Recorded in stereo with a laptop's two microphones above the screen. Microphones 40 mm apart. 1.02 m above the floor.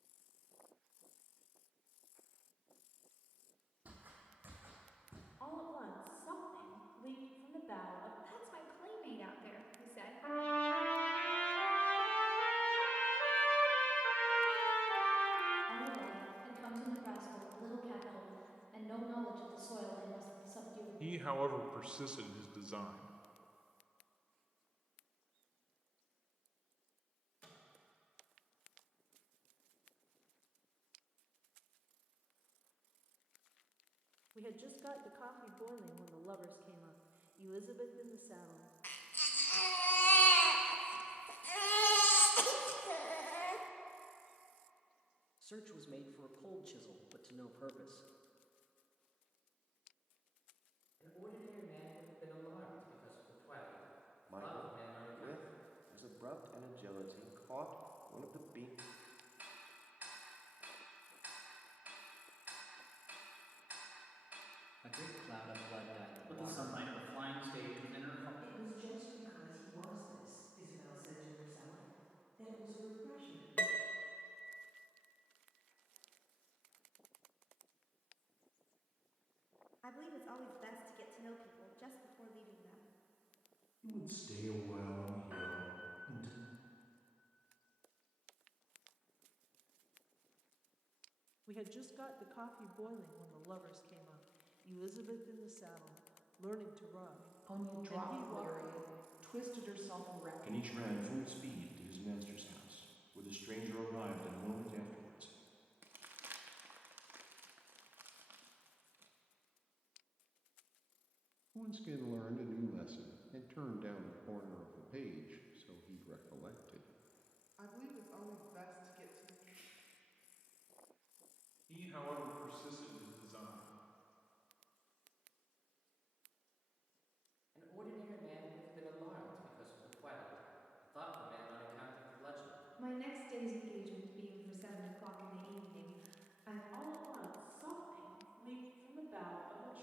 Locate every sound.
3.9 s footsteps: 40° right (ahead or behind), 1.8 m; by 5.3 s 70° right (ahead or behind), 3.5 m
5.4 s a woman speaking: 65° left (ahead or behind), 1.4 m
8.2 s a woman speaking: 60° left (ahead or behind), 1.4 m
10.2 s a trumpet: 70° left (ahead or behind), 2 m
15.7 s a woman speaking: 20° left (ahead or behind), 2.5 m
21.0 s a man speaking: 25° right (ahead or behind), 0.6 m
27.4 s a microwave: 35° left (ahead or behind), 1.3 m
34.4 s a woman speaking: 50° right (ahead or behind), 0.7 m
38.8 s a baby crying: 55° left (ahead or behind), 0.5 m
45.4 s a man speaking: 15° left (ahead or behind), 0.7 m
51.0 s a man speaking: 75° left (ahead or behind), 3 m
54.3 s a man speaking: 60° right (ahead or behind), 0.7 m
58.8 s ticking: 45° right (ahead or behind), 1.9 m
64.8 s a man speaking: centre (ahead or behind), 1.0 m
66.3 s a man speaking: 50° right (ahead or behind), 1.7 m
68.4 s a woman speaking: 15° right (ahead or behind), 2.5 m
73.6 s a piano: 45° left (ahead or behind), 0.5 m
79.8 s a woman speaking: 50° left (ahead or behind), 1.1 m
83.8 s a man speaking: 60° left (ahead or behind), 2 m
85.3 s a piano: 30° right (ahead or behind), 3.5 m
91.5 s a woman speaking: 15° right (ahead or behind), 0.5 m
97.5 s a woman speaking: 35° right (ahead or behind), 1.1 m
100.4 s a man speaking: 35° right (ahead or behind), 1.0 m
105.8 s crumpling: 70° right (ahead or behind), 0.5 m
111.5 s a man speaking: 35° right (ahead or behind), 0.5 m
117.6 s a woman speaking: 20° right (ahead or behind), 1.1 m
119.4 s chopping: 20° right (ahead or behind), 3 m
121.7 s a man speaking: 30° left (ahead or behind), 1.8 m
127.5 s a man speaking: centre (ahead or behind), 2 m
132.8 s a woman speaking: 5° right (ahead or behind), 1.7 m
136.7 s a woman speaking: 40° right (ahead or behind), 2.5 m